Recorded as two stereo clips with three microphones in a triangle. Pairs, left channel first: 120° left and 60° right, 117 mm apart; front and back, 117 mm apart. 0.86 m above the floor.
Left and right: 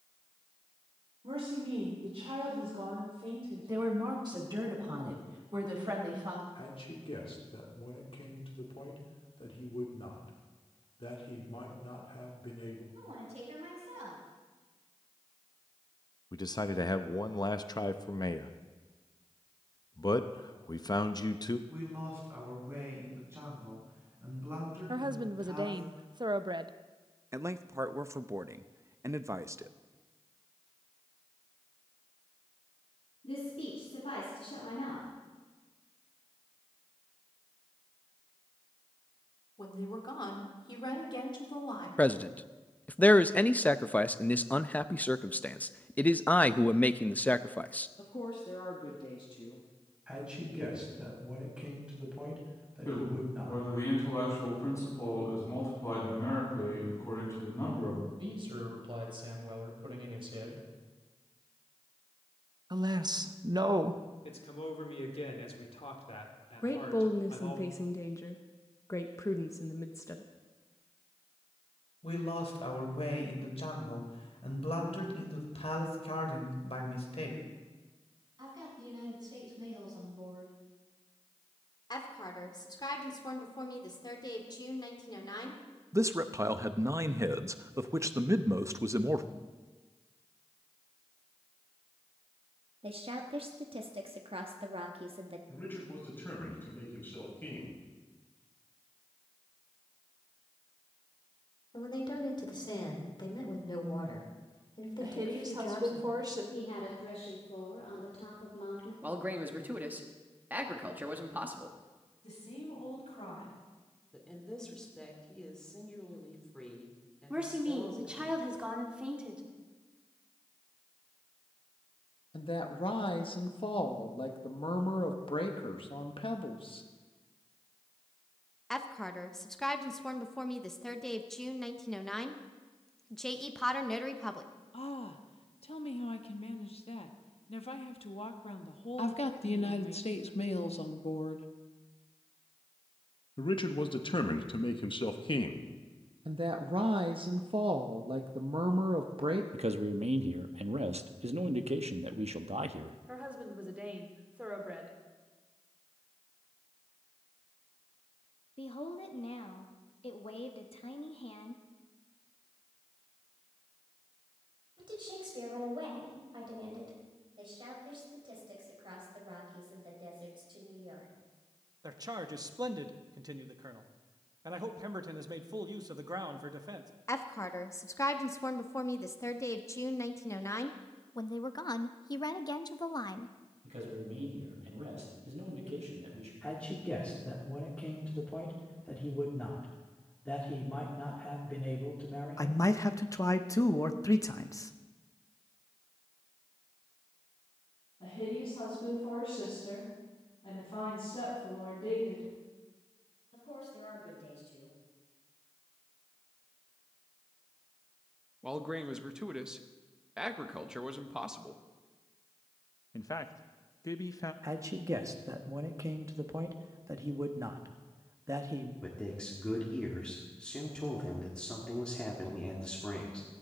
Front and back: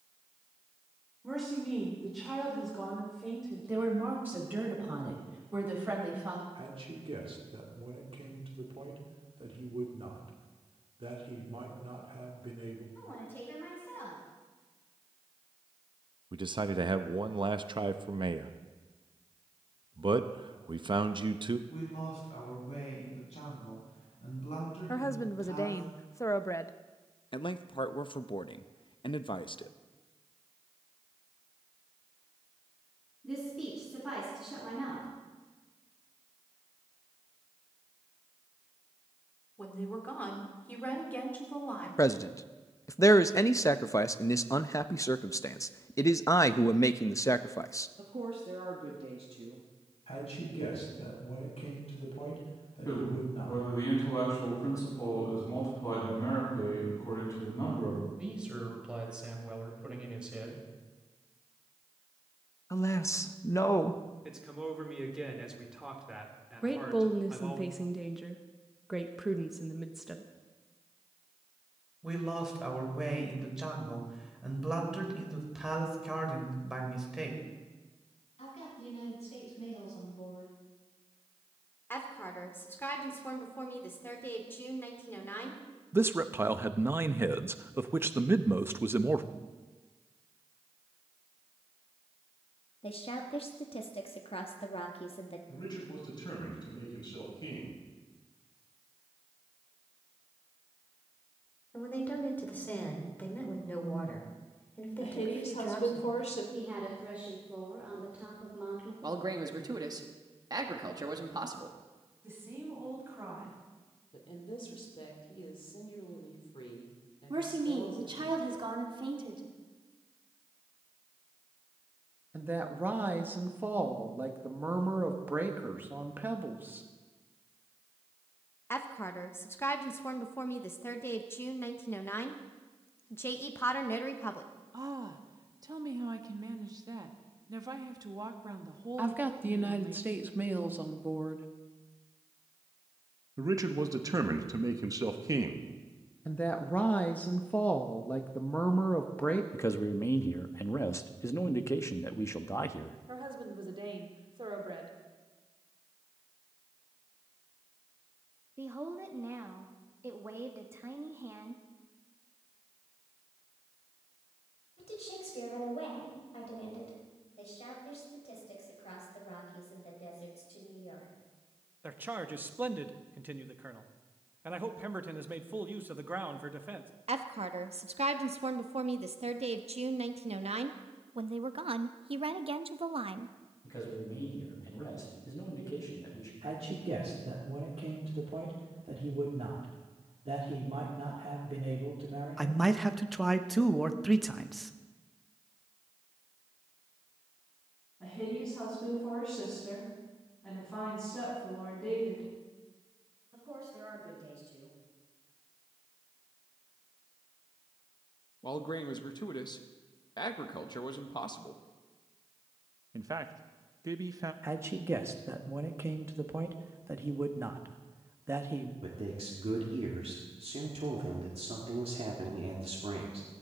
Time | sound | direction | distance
1.2 | a woman speaking | 90° right | 2.5 m
3.7 | a woman speaking | 105° right | 3.5 m
6.5 | a man speaking | 150° left | 3 m
12.9 | a woman speaking | 70° right | 6.5 m
16.3 | a man speaking | 160° left | 0.6 m
21.7 | a man speaking | 5° left | 6.5 m
24.9 | a woman speaking | 50° right | 0.5 m
27.3 | a man speaking | 5° right | 0.5 m
33.2 | a woman speaking | 90° left | 8.5 m
39.6 | a woman speaking | 75° left | 2.5 m
42.0 | a man speaking | 50° left | 0.5 m
48.0 | a woman speaking | 155° left | 1.5 m
50.1 | a man speaking | 20° left | 6 m
52.9 | a man speaking | 60° left | 8.5 m
58.2 | a man speaking | 100° right | 4 m
62.7 | a man speaking | 45° right | 0.8 m
64.2 | a man speaking | 95° left | 2.5 m
66.6 | a woman speaking | 95° left | 0.8 m
72.0 | a man speaking | 95° left | 3 m
78.4 | a woman speaking | 10° right | 7.5 m
81.9 | a woman speaking | 70° left | 2 m
85.9 | a man speaking | 115° right | 0.7 m
92.8 | a woman speaking | 30° right | 1.2 m
95.5 | a man speaking | 50° left | 5.5 m
101.7 | a woman speaking | 75° left | 3 m
105.0 | a woman speaking | 5° right | 3 m
106.5 | a woman speaking | 105° left | 2.5 m
109.0 | a man speaking | 130° right | 1.6 m
112.2 | a woman speaking | 115° left | 5 m
114.1 | a woman speaking | 35° left | 3.5 m
117.3 | a woman speaking | 140° right | 2.5 m
122.3 | a woman speaking | 115° left | 1.4 m
128.7 | a woman speaking | 40° left | 0.9 m
134.7 | a woman speaking | 130° left | 1.2 m
139.0 | a woman speaking | 110° left | 1.0 m
143.4 | a man speaking | 135° left | 1.0 m
146.2 | a woman speaking | 75° right | 0.8 m
149.5 | a man speaking | 65° right | 0.9 m
153.1 | a woman speaking | 135° right | 2 m
158.6 | a woman speaking | 120° left | 1.4 m
164.8 | a woman speaking | 15° right | 5.5 m
167.4 | a woman speaking | 20° right | 4.5 m
171.8 | a man speaking | 110° right | 1.0 m
177.1 | a woman speaking | straight behind | 0.8 m
181.2 | a woman speaking | 165° left | 0.7 m
183.6 | a man speaking | 60° right | 5 m
186.4 | a man speaking | 160° right | 2.5 m
192.4 | a man speaking | 90° left | 0.7 m
198.0 | a woman speaking | 75° left | 8.5 m
203.3 | a woman speaking | 120° left | 7 m
208.4 | a man speaking | 20° left | 0.9 m
212.9 | a man speaking | 150° left | 0.6 m
214.4 | a man speaking | 115° right | 1.2 m
218.8 | a man speaking | 160° right | 2.0 m